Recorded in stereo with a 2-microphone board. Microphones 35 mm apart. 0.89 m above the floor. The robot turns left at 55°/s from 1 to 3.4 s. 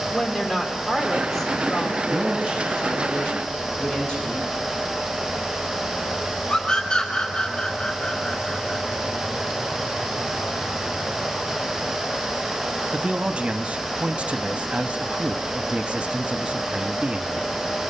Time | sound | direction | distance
0.1 | a woman speaking | 165° right | 3 m
2.1 | a man speaking | 130° right | 9.5 m
6.5 | a scream | 35° left (ahead or behind) | 5.5 m
12.9 | a man speaking | 35° right (ahead or behind) | 0.9 m